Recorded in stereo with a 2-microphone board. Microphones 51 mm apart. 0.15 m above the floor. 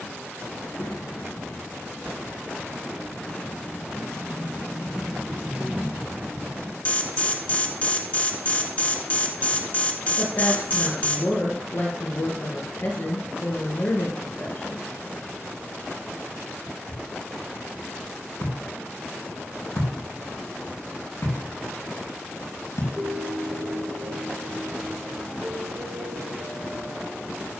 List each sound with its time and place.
0.6 s a child speaking: 45° left (ahead or behind), 3 m; by 6.8 s 50° right (ahead or behind), 1.5 m
6.8 s an alarm: 30° left (ahead or behind), 1.2 m
10.2 s a woman speaking: 50° left (ahead or behind), 3.5 m
16.9 s a thud: 70° left (ahead or behind), 6.5 m
23.0 s a piano: 55° right (ahead or behind), 2.5 m